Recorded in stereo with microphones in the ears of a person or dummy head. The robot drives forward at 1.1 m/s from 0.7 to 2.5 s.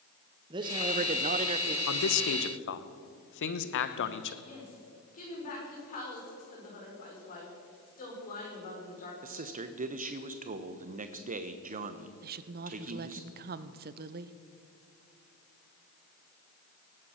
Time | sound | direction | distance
0.5 | a man speaking | 25° right (ahead or behind) | 0.7 m
1.9 | a man speaking | 70° left (ahead or behind) | 1.0 m
4.4 | a woman speaking | 45° left (ahead or behind) | 4.5 m
9.2 | a man speaking | 40° right (ahead or behind) | 1.0 m
12.2 | a woman speaking | 40° right (ahead or behind) | 0.6 m